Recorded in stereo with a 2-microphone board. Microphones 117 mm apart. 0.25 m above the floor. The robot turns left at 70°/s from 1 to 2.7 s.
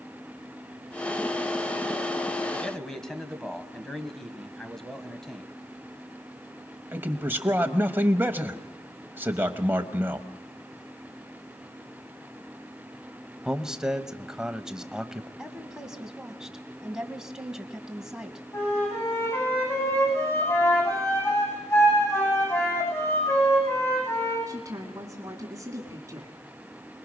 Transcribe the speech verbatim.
Together we attended the ball, and during the evening I was well entertained. I can prescribe nothing better, said Doctor Martineau. Homesteads and cottages occupied. Every place was watched, and every stranger kept in sight. She turned once more to the city preacher.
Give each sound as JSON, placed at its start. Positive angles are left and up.
{"t": 2.5, "sound": "a man speaking", "side_deg": 10, "distance_m": 1.6}
{"t": 6.9, "sound": "a man speaking", "side_deg": -20, "distance_m": 1.0}
{"t": 13.4, "sound": "a man speaking", "side_deg": -5, "distance_m": 1.0}
{"t": 15.4, "sound": "a woman speaking", "side_deg": -5, "distance_m": 1.8}
{"t": 18.5, "sound": "a flute", "side_deg": 25, "distance_m": 10.0}
{"t": 24.5, "sound": "a woman speaking", "side_deg": -30, "distance_m": 2.0}